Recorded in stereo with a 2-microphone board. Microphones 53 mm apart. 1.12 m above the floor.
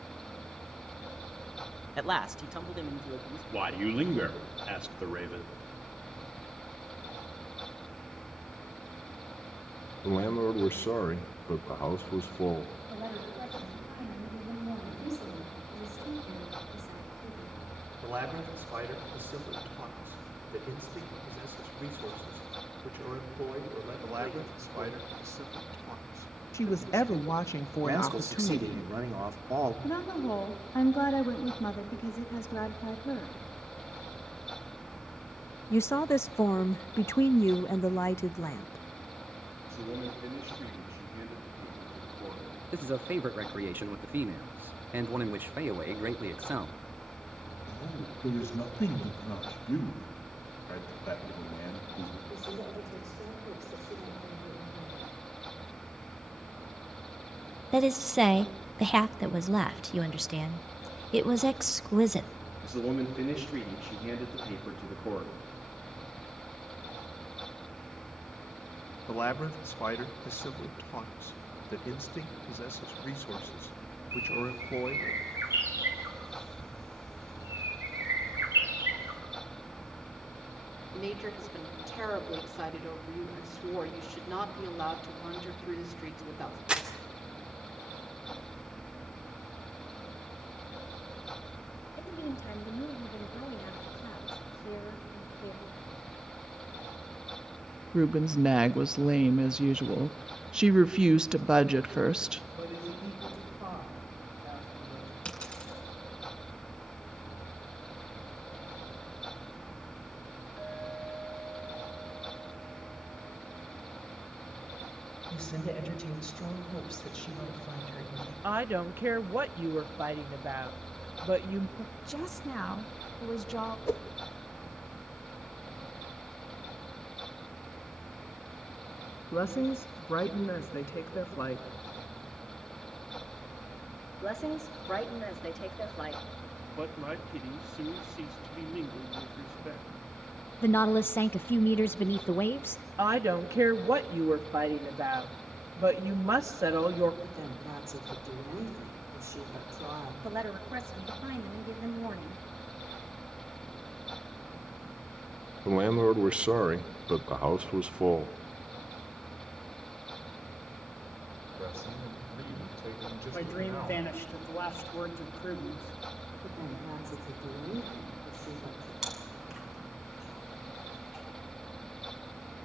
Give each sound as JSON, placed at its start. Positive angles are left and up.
{"t": 2.0, "sound": "a man speaking", "side_deg": 5, "distance_m": 0.5}
{"t": 3.5, "sound": "a man speaking", "side_deg": -20, "distance_m": 2.0}
{"t": 10.0, "sound": "a man speaking", "side_deg": 45, "distance_m": 1.0}
{"t": 12.9, "sound": "a woman speaking", "side_deg": -50, "distance_m": 6.0}
{"t": 14.8, "sound": "a woman speaking", "side_deg": -80, "distance_m": 4.5}
{"t": 18.0, "sound": "a man speaking", "side_deg": -45, "distance_m": 3.5}
{"t": 24.0, "sound": "a man speaking", "side_deg": -70, "distance_m": 1.6}
{"t": 26.5, "sound": "a woman speaking", "side_deg": 65, "distance_m": 0.8}
{"t": 27.8, "sound": "a man speaking", "side_deg": -75, "distance_m": 1.5}
{"t": 29.8, "sound": "a woman speaking", "side_deg": 60, "distance_m": 2.0}
{"t": 35.7, "sound": "a woman speaking", "side_deg": 55, "distance_m": 0.5}
{"t": 39.6, "sound": "a man speaking", "side_deg": -60, "distance_m": 3.5}
{"t": 42.7, "sound": "a man speaking", "side_deg": -40, "distance_m": 0.8}
{"t": 47.7, "sound": "a man speaking", "side_deg": 55, "distance_m": 2.0}
{"t": 52.3, "sound": "a woman speaking", "side_deg": -75, "distance_m": 4.0}
{"t": 57.7, "sound": "a woman speaking", "side_deg": -5, "distance_m": 0.6}
{"t": 62.6, "sound": "a man speaking", "side_deg": -5, "distance_m": 2.5}
{"t": 69.1, "sound": "a man speaking", "side_deg": 50, "distance_m": 1.3}
{"t": 74.1, "sound": "a bird", "side_deg": -60, "distance_m": 6.5}
{"t": 80.9, "sound": "a woman speaking", "side_deg": -5, "distance_m": 3.0}
{"t": 86.7, "sound": "crumpling", "side_deg": -20, "distance_m": 2.5}
{"t": 92.0, "sound": "a woman speaking", "side_deg": 65, "distance_m": 2.0}
{"t": 97.9, "sound": "a woman speaking", "side_deg": -15, "distance_m": 0.6}
{"t": 102.5, "sound": "a man speaking", "side_deg": -55, "distance_m": 5.0}
{"t": 105.2, "sound": "a dropped coin", "side_deg": 20, "distance_m": 7.5}
{"t": 110.6, "sound": "a clink", "side_deg": 0, "distance_m": 7.5}
{"t": 115.3, "sound": "a woman speaking", "side_deg": 15, "distance_m": 4.5}
{"t": 118.4, "sound": "a woman speaking", "side_deg": -45, "distance_m": 0.6}
{"t": 121.8, "sound": "a woman speaking", "side_deg": 5, "distance_m": 0.9}
{"t": 123.9, "sound": "a whoosh", "side_deg": 50, "distance_m": 0.6}
{"t": 129.3, "sound": "a woman speaking", "side_deg": 55, "distance_m": 1.9}
{"t": 134.2, "sound": "a woman speaking", "side_deg": 10, "distance_m": 2.5}
{"t": 136.8, "sound": "a man speaking", "side_deg": -10, "distance_m": 1.6}
{"t": 140.6, "sound": "a woman speaking", "side_deg": 45, "distance_m": 0.7}
{"t": 143.0, "sound": "a woman speaking", "side_deg": -80, "distance_m": 1.4}
{"t": 147.2, "sound": "a woman speaking", "side_deg": -70, "distance_m": 3.5}
{"t": 150.2, "sound": "a woman speaking", "side_deg": -60, "distance_m": 2.0}
{"t": 155.7, "sound": "a man speaking", "side_deg": -20, "distance_m": 0.9}
{"t": 161.6, "sound": "a man speaking", "side_deg": -55, "distance_m": 4.0}
{"t": 163.3, "sound": "a man speaking", "side_deg": 55, "distance_m": 2.5}
{"t": 166.4, "sound": "a woman speaking", "side_deg": -75, "distance_m": 3.0}
{"t": 169.0, "sound": "chewing", "side_deg": -5, "distance_m": 6.0}